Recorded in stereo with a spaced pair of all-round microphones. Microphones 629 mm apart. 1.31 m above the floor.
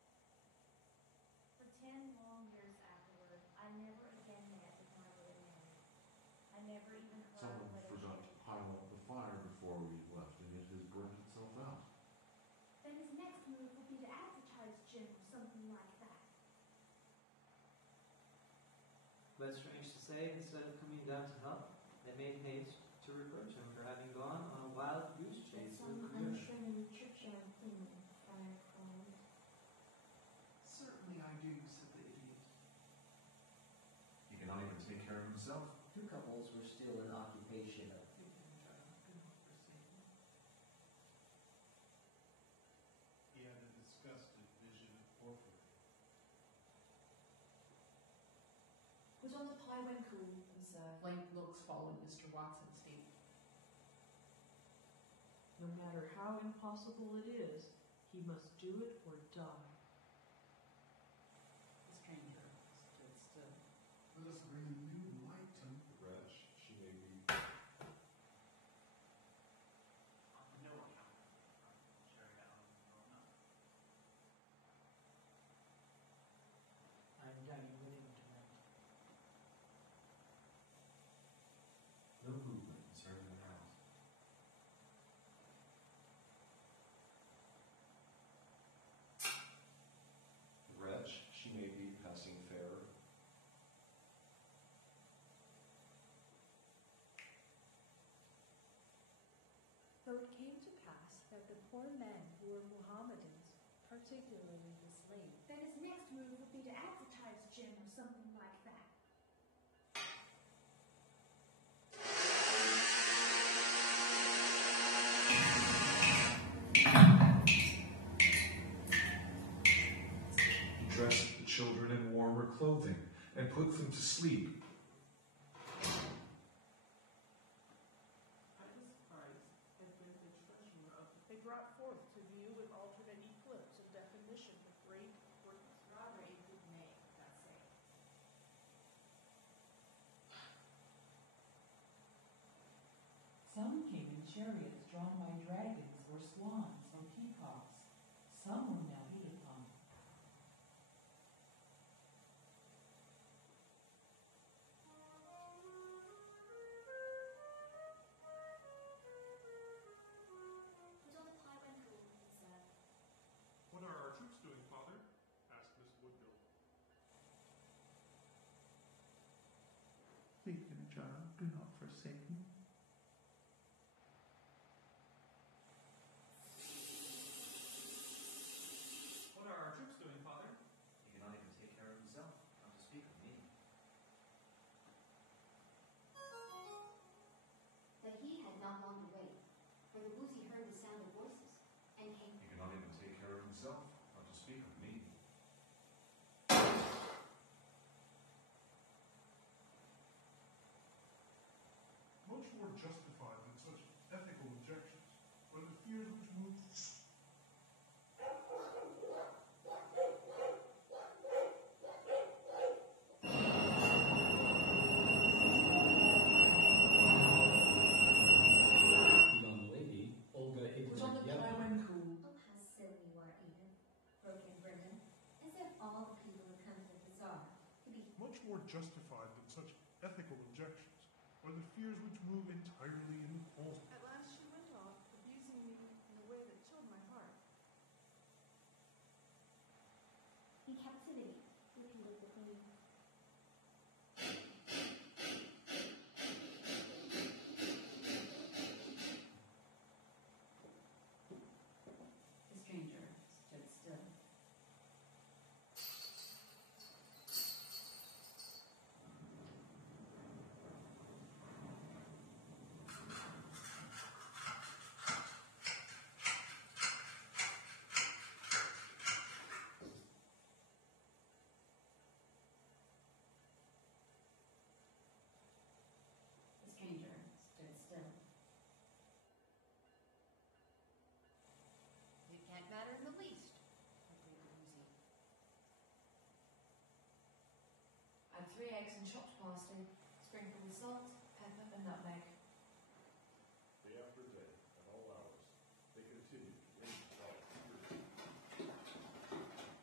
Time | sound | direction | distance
1.6 | a woman speaking | 65° right (ahead or behind) | 1.2 m
7.4 | a man speaking | 35° right (ahead or behind) | 0.6 m
12.8 | a woman speaking | 80° left | 1.5 m
19.4 | a man speaking | 30° left (ahead or behind) | 0.7 m
25.5 | a woman speaking | 80° left | 1.3 m
30.6 | a woman speaking | 55° left (ahead or behind) | 1.2 m
34.3 | a man speaking | 50° right (ahead or behind) | 1.2 m
35.9 | a man speaking | 60° left (ahead or behind) | 1.7 m
38.2 | a man speaking | 45° left (ahead or behind) | 1.0 m
43.3 | a man speaking | 85° left | 1.8 m
49.2 | a woman speaking | 90° left | 1.3 m
51.0 | a woman speaking | 60° right (ahead or behind) | 1.1 m
55.6 | a woman speaking | 35° left (ahead or behind) | 0.6 m
61.9 | a woman speaking | 50° right (ahead or behind) | 0.7 m
64.1 | a man speaking | 40° right (ahead or behind) | 1.8 m
65.9 | a man speaking | 45° left (ahead or behind) | 1.1 m
67.3 | a door slam | 50° left (ahead or behind) | 0.5 m
70.3 | a man speaking | 25° right (ahead or behind) | 1.0 m
77.2 | a man speaking | 35° right (ahead or behind) | 0.8 m
82.2 | a man speaking | 70° left (ahead or behind) | 1.8 m
89.2 | a thud | 5° right (ahead or behind) | 1.0 m
90.7 | a man speaking | 50° right (ahead or behind) | 0.8 m
97.2 | a finger snap | 60° left (ahead or behind) | 0.7 m
100.1 | a woman speaking | 55° left (ahead or behind) | 0.6 m
105.5 | a woman speaking | 15° right (ahead or behind) | 0.8 m
110.0 | dishes clattering | centre (ahead or behind) | 0.6 m
111.9 | a blender | 10° right (ahead or behind) | 1.0 m
115.3 | dripping | 40° left (ahead or behind) | 1.5 m
120.8 | a man speaking | 75° right (ahead or behind) | 1.7 m
124.6 | a rattle | 40° left (ahead or behind) | 1.1 m
128.6 | a woman speaking | 30° left (ahead or behind) | 0.6 m
131.3 | a woman speaking | 65° left (ahead or behind) | 0.7 m
135.6 | a woman speaking | 20° left (ahead or behind) | 0.9 m
140.3 | a gasp | 30° right (ahead or behind) | 1.5 m
143.5 | a woman speaking | 55° right (ahead or behind) | 0.8 m
149.9 | an explosion | 75° left (ahead or behind) | 0.9 m
154.8 | a flute | 35° right (ahead or behind) | 0.7 m
161.0 | a woman speaking | 20° right (ahead or behind) | 1.1 m
163.7 | a man speaking | 30° left (ahead or behind) | 0.5 m
170.4 | a man speaking | centre (ahead or behind) | 0.5 m
176.3 | a running tap | 60° left (ahead or behind) | 1.8 m
179.3 | a man speaking | 40° right (ahead or behind) | 1.2 m
181.0 | a man speaking | 80° left | 2 m
186.1 | a ringtone | 10° right (ahead or behind) | 0.8 m
188.0 | a woman speaking | 60° left (ahead or behind) | 1.4 m
192.4 | a man speaking | 85° right | 1.8 m
196.5 | breaking glass | 45° left (ahead or behind) | 1.1 m
202.2 | a man speaking | 40° right (ahead or behind) | 2 m
206.6 | chewing | 20° left (ahead or behind) | 1.0 m
208.2 | a dog barking | 20° right (ahead or behind) | 0.7 m
213.2 | a fire alarm | 40° left (ahead or behind) | 1.2 m
219.3 | a man speaking | 90° right | 1.7 m
220.9 | a woman speaking | 65° right (ahead or behind) | 1.1 m
222.2 | a woman speaking | 50° right (ahead or behind) | 1.5 m
228.2 | a man speaking | 65° left (ahead or behind) | 0.6 m
233.9 | a woman speaking | 70° right (ahead or behind) | 0.7 m
240.7 | a woman speaking | 45° left (ahead or behind) | 0.5 m
244.2 | breathing | 50° left (ahead or behind) | 1.8 m
250.6 | footsteps | 40° right (ahead or behind) | 1.7 m
252.5 | a woman speaking | 80° left | 1.4 m
255.8 | a rattle | 5° left (ahead or behind) | 0.7 m
258.9 | snoring | 65° right (ahead or behind) | 1.6 m
262.9 | scissors | 70° left (ahead or behind) | 2 m
269.8 | writing | 60° left (ahead or behind) | 2 m
276.6 | a woman speaking | 70° right (ahead or behind) | 1.4 m
282.3 | a woman speaking | 55° right (ahead or behind) | 0.6 m
288.3 | a woman speaking | 75° right (ahead or behind) | 1.8 m
293.8 | a man speaking | 75° right (ahead or behind) | 1.2 m
296.8 | running footsteps | 5° left (ahead or behind) | 1.4 m